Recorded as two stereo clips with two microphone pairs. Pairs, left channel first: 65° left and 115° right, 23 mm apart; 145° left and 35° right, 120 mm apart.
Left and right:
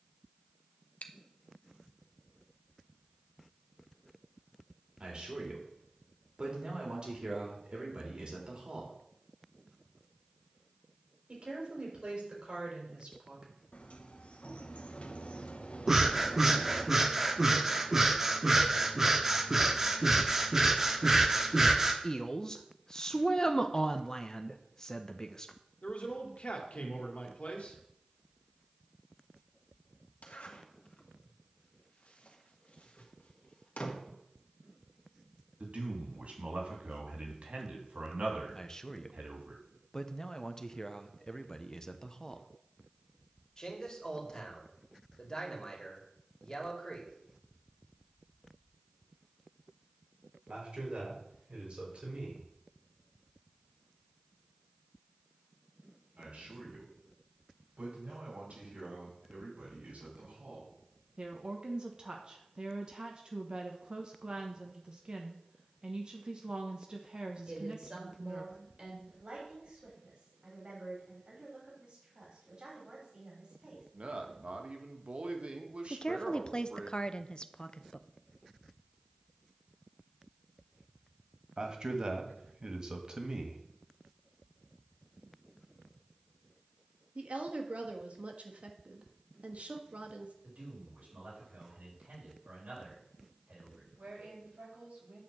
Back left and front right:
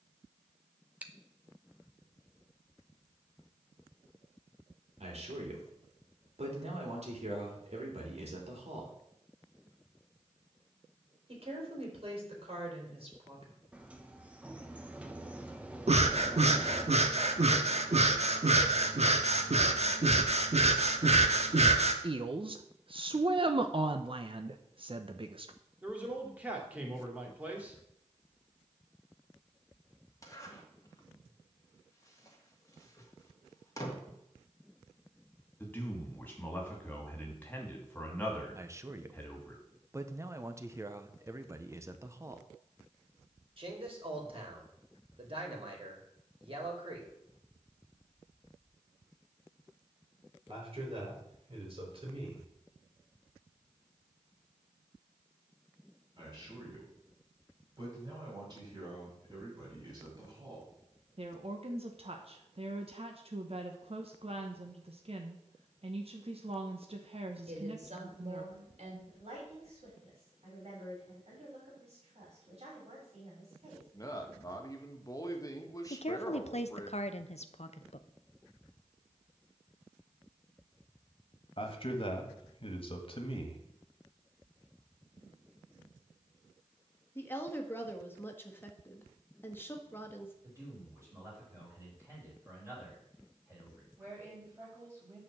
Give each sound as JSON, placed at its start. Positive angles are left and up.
{"t": 1.0, "sound": "chewing", "azimuth_deg": 40, "distance_m": 0.9}
{"t": 5.0, "sound": "a man speaking", "azimuth_deg": -65, "distance_m": 3.0}
{"t": 11.3, "sound": "a woman speaking", "azimuth_deg": -75, "distance_m": 4.0}
{"t": 13.7, "sound": "a sliding door", "azimuth_deg": 40, "distance_m": 0.9}
{"t": 15.9, "sound": "breathing", "azimuth_deg": -45, "distance_m": 1.0}
{"t": 22.0, "sound": "a woman speaking", "azimuth_deg": 0, "distance_m": 0.6}
{"t": 25.8, "sound": "a man speaking", "azimuth_deg": 40, "distance_m": 2.5}
{"t": 30.2, "sound": "a zipper", "azimuth_deg": 80, "distance_m": 1.7}
{"t": 35.6, "sound": "a man speaking", "azimuth_deg": -140, "distance_m": 2.5}
{"t": 38.5, "sound": "a man speaking", "azimuth_deg": 15, "distance_m": 0.8}
{"t": 43.6, "sound": "a man speaking", "azimuth_deg": 5, "distance_m": 2.5}
{"t": 50.5, "sound": "a man speaking", "azimuth_deg": -80, "distance_m": 4.5}
{"t": 56.2, "sound": "a man speaking", "azimuth_deg": -90, "distance_m": 6.0}
{"t": 61.2, "sound": "a woman speaking", "azimuth_deg": -65, "distance_m": 1.1}
{"t": 67.5, "sound": "a woman speaking", "azimuth_deg": -55, "distance_m": 3.0}
{"t": 69.1, "sound": "a woman speaking", "azimuth_deg": -70, "distance_m": 4.0}
{"t": 73.9, "sound": "a man speaking", "azimuth_deg": -155, "distance_m": 1.5}
{"t": 75.9, "sound": "a woman speaking", "azimuth_deg": 120, "distance_m": 0.6}
{"t": 81.6, "sound": "a man speaking", "azimuth_deg": -175, "distance_m": 1.6}
{"t": 87.2, "sound": "a woman speaking", "azimuth_deg": -145, "distance_m": 1.4}
{"t": 90.4, "sound": "a man speaking", "azimuth_deg": -105, "distance_m": 5.0}
{"t": 94.0, "sound": "a woman speaking", "azimuth_deg": -100, "distance_m": 6.0}